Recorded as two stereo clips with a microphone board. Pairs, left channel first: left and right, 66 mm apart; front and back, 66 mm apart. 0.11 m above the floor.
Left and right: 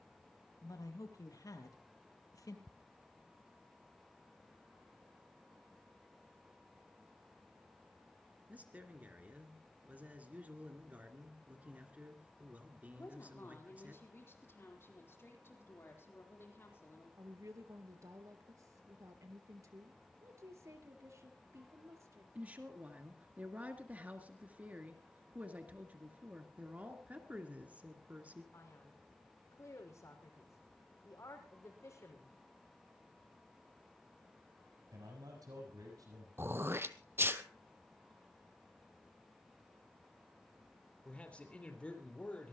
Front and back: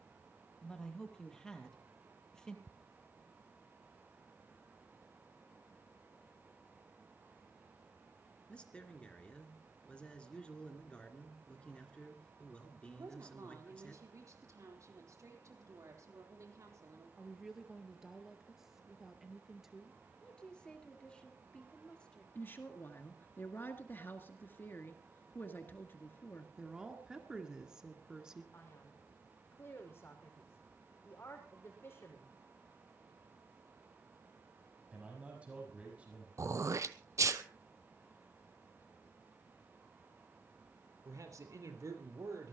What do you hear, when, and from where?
0.6 s a woman speaking: 75° left, 2.5 m
2.7 s ticking: 25° right, 1.1 m
8.5 s a man speaking: 55° right, 1.9 m
12.9 s a woman speaking: 145° left, 4 m
17.2 s a woman speaking: 100° right, 1.9 m
20.2 s a woman speaking: 70° right, 2.5 m
22.4 s a woman speaking: 35° right, 1.9 m
26.6 s a woman speaking: 115° right, 1.8 m
28.5 s a man speaking: 50° left, 5.5 m
34.9 s a man speaking: 110° right, 6 m
36.4 s throat clearing: 140° right, 0.8 m
41.0 s a man speaking: 160° left, 3 m